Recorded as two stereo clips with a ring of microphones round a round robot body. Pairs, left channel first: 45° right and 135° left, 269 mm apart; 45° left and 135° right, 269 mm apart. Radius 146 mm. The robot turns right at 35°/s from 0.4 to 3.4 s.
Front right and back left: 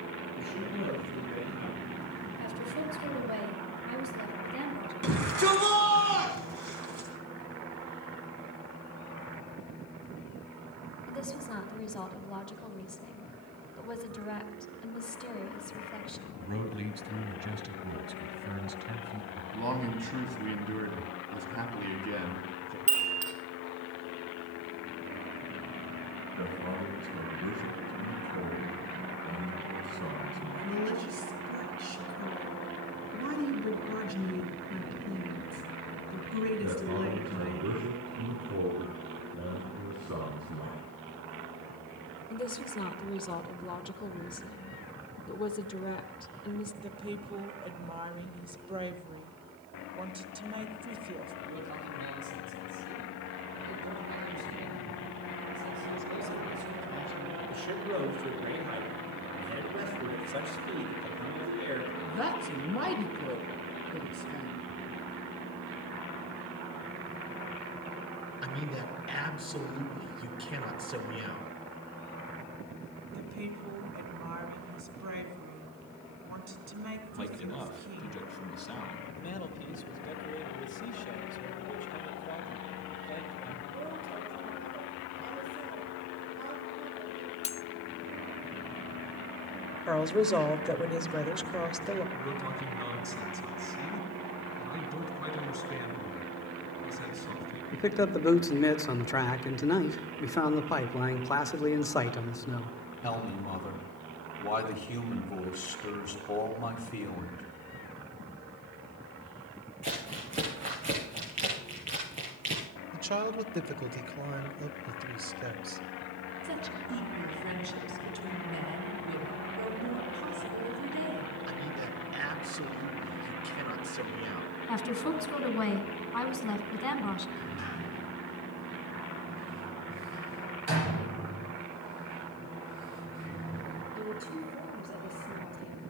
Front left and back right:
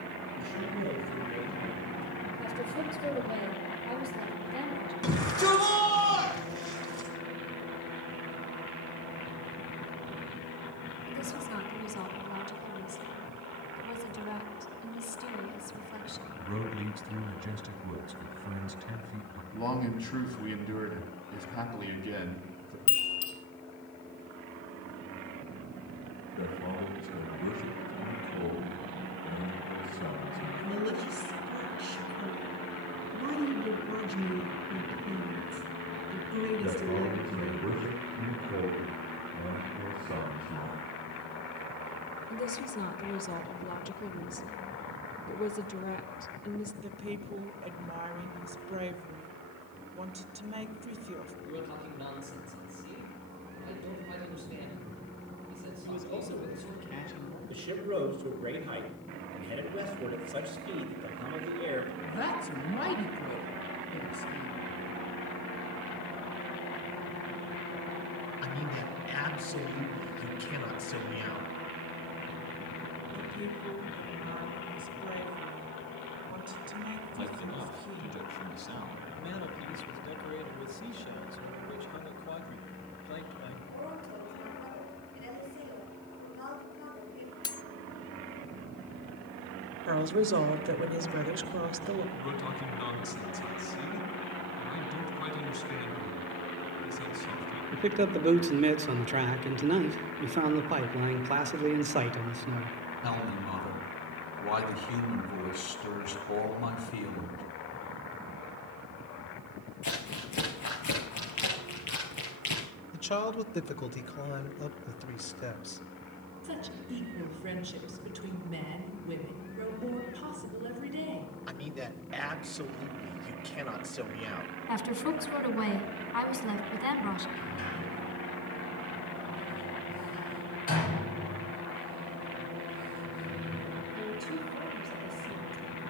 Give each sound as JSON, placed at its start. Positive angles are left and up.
{"t": 0.4, "sound": "a man speaking", "azimuth_deg": 65, "distance_m": 9.0}
{"t": 2.4, "sound": "a woman speaking", "azimuth_deg": 120, "distance_m": 5.5}
{"t": 5.0, "sound": "a shout", "azimuth_deg": 120, "distance_m": 3.5}
{"t": 11.1, "sound": "a woman speaking", "azimuth_deg": 40, "distance_m": 2.5}
{"t": 16.4, "sound": "a man speaking", "azimuth_deg": -175, "distance_m": 3.0}
{"t": 19.5, "sound": "a man speaking", "azimuth_deg": 120, "distance_m": 3.5}
{"t": 22.9, "sound": "a chime", "azimuth_deg": 70, "distance_m": 2.5}
{"t": 26.3, "sound": "a man speaking", "azimuth_deg": 105, "distance_m": 4.0}
{"t": 30.6, "sound": "a woman speaking", "azimuth_deg": 170, "distance_m": 5.5}
{"t": 36.6, "sound": "a man speaking", "azimuth_deg": 155, "distance_m": 5.0}
{"t": 42.3, "sound": "a woman speaking", "azimuth_deg": 15, "distance_m": 1.1}
{"t": 46.8, "sound": "a woman speaking", "azimuth_deg": -175, "distance_m": 1.2}
{"t": 51.4, "sound": "a man speaking", "azimuth_deg": 155, "distance_m": 8.5}
{"t": 55.8, "sound": "a man speaking", "azimuth_deg": 110, "distance_m": 5.5}
{"t": 57.5, "sound": "a man speaking", "azimuth_deg": 155, "distance_m": 5.0}
{"t": 62.0, "sound": "a woman speaking", "azimuth_deg": 95, "distance_m": 4.0}
{"t": 68.4, "sound": "a man speaking", "azimuth_deg": 65, "distance_m": 4.0}
{"t": 73.1, "sound": "a woman speaking", "azimuth_deg": 150, "distance_m": 3.5}
{"t": 77.1, "sound": "a man speaking", "azimuth_deg": 45, "distance_m": 3.0}
{"t": 79.1, "sound": "a man speaking", "azimuth_deg": 10, "distance_m": 1.9}
{"t": 83.7, "sound": "a woman speaking", "azimuth_deg": 85, "distance_m": 9.0}
{"t": 87.4, "sound": "cutlery clinking", "azimuth_deg": -10, "distance_m": 0.5}
{"t": 89.9, "sound": "a woman speaking", "azimuth_deg": -140, "distance_m": 1.3}
{"t": 92.2, "sound": "a man speaking", "azimuth_deg": 55, "distance_m": 3.5}
{"t": 97.7, "sound": "a man speaking", "azimuth_deg": -110, "distance_m": 0.9}
{"t": 103.0, "sound": "a man speaking", "azimuth_deg": 35, "distance_m": 2.0}
{"t": 109.8, "sound": "crumpling", "azimuth_deg": 70, "distance_m": 10.0}
{"t": 112.9, "sound": "a man speaking", "azimuth_deg": 95, "distance_m": 1.1}
{"t": 116.4, "sound": "a woman speaking", "azimuth_deg": 160, "distance_m": 4.5}
{"t": 121.5, "sound": "a man speaking", "azimuth_deg": 135, "distance_m": 1.5}
{"t": 124.7, "sound": "a woman speaking", "azimuth_deg": 40, "distance_m": 3.0}
{"t": 127.4, "sound": "a sliding door", "azimuth_deg": 105, "distance_m": 8.5}
{"t": 133.9, "sound": "a woman speaking", "azimuth_deg": 135, "distance_m": 8.0}